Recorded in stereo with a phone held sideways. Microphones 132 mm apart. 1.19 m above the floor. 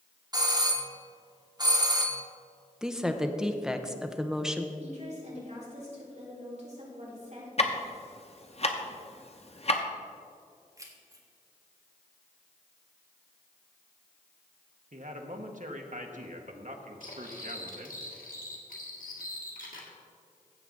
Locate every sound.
0.3 s a doorbell: 30° right (ahead or behind), 0.9 m
2.8 s a woman speaking: 5° right (ahead or behind), 0.7 m
4.8 s a woman speaking: 55° right (ahead or behind), 4.5 m
7.6 s ticking: 45° left (ahead or behind), 0.8 m
10.8 s keys jangling: 25° right (ahead or behind), 1.4 m
14.9 s a man speaking: 65° right (ahead or behind), 1.1 m
17.0 s cutlery clinking: 80° left, 1.8 m